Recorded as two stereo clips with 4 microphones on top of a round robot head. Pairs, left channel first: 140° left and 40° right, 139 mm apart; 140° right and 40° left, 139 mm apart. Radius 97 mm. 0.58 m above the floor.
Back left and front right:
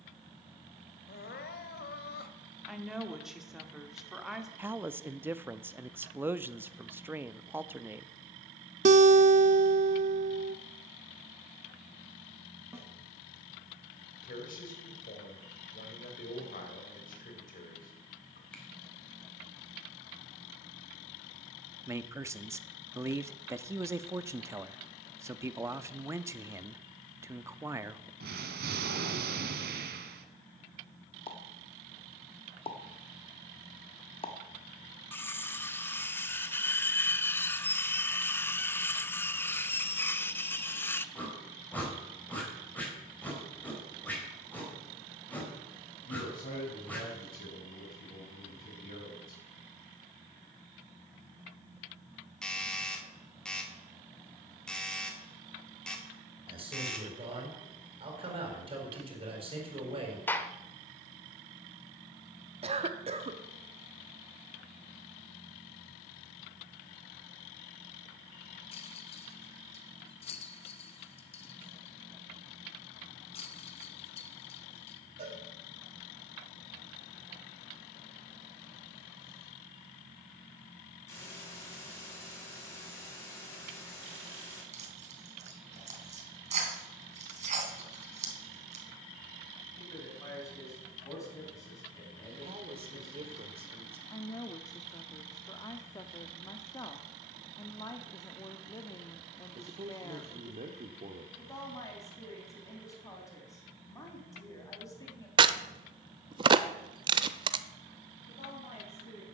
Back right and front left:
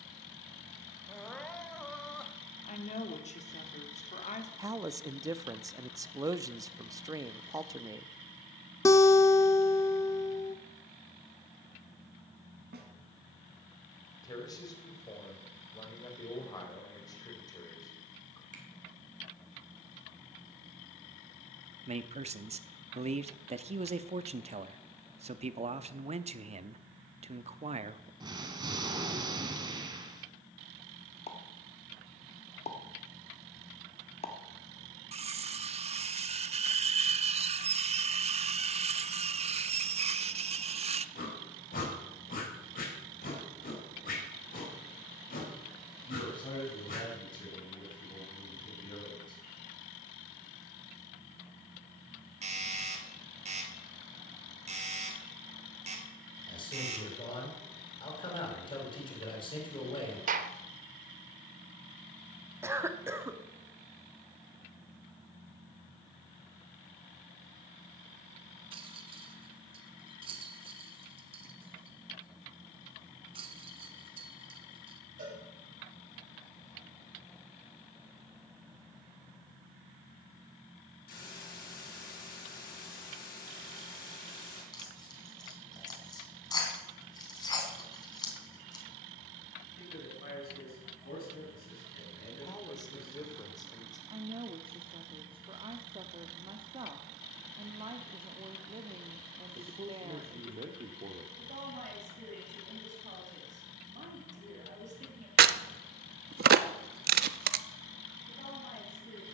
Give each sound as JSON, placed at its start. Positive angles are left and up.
{"t": 1.1, "sound": "crying", "azimuth_deg": 135, "distance_m": 1.0}
{"t": 2.6, "sound": "a woman speaking", "azimuth_deg": -125, "distance_m": 2.0}
{"t": 4.6, "sound": "a man speaking", "azimuth_deg": 15, "distance_m": 0.6}
{"t": 8.8, "sound": "a guitar", "azimuth_deg": -75, "distance_m": 0.6}
{"t": 12.7, "sound": "a snare drum", "azimuth_deg": 35, "distance_m": 1.9}
{"t": 14.2, "sound": "a man speaking", "azimuth_deg": 155, "distance_m": 3.5}
{"t": 18.5, "sound": "a finger snap", "azimuth_deg": 60, "distance_m": 3.0}
{"t": 21.9, "sound": "a man speaking", "azimuth_deg": 25, "distance_m": 0.8}
{"t": 28.2, "sound": "an explosion", "azimuth_deg": -25, "distance_m": 1.2}
{"t": 31.3, "sound": "a pop", "azimuth_deg": -175, "distance_m": 1.8}
{"t": 35.1, "sound": "cutlery clinking", "azimuth_deg": 70, "distance_m": 0.6}
{"t": 41.1, "sound": "a whoosh", "azimuth_deg": -140, "distance_m": 4.0}
{"t": 46.0, "sound": "a man speaking", "azimuth_deg": 165, "distance_m": 5.5}
{"t": 52.4, "sound": "a doorbell", "azimuth_deg": 60, "distance_m": 2.5}
{"t": 56.5, "sound": "a man speaking", "azimuth_deg": -90, "distance_m": 4.5}
{"t": 60.3, "sound": "a gunshot", "azimuth_deg": 65, "distance_m": 1.0}
{"t": 62.6, "sound": "a cough", "azimuth_deg": -25, "distance_m": 1.6}
{"t": 68.7, "sound": "a rattle", "azimuth_deg": 90, "distance_m": 1.0}
{"t": 75.2, "sound": "a cowbell", "azimuth_deg": 10, "distance_m": 8.0}
{"t": 81.1, "sound": "a hiss", "azimuth_deg": -145, "distance_m": 7.0}
{"t": 84.7, "sound": "tearing paper", "azimuth_deg": -80, "distance_m": 3.0}
{"t": 89.8, "sound": "a man speaking", "azimuth_deg": -150, "distance_m": 5.5}
{"t": 92.4, "sound": "a man speaking", "azimuth_deg": -80, "distance_m": 2.5}
{"t": 94.1, "sound": "a woman speaking", "azimuth_deg": 80, "distance_m": 0.9}
{"t": 99.5, "sound": "a man speaking", "azimuth_deg": -5, "distance_m": 1.3}
{"t": 101.4, "sound": "a woman speaking", "azimuth_deg": 75, "distance_m": 4.0}
{"t": 105.4, "sound": "a crack", "azimuth_deg": 20, "distance_m": 0.6}
{"t": 108.3, "sound": "a woman speaking", "azimuth_deg": 180, "distance_m": 4.5}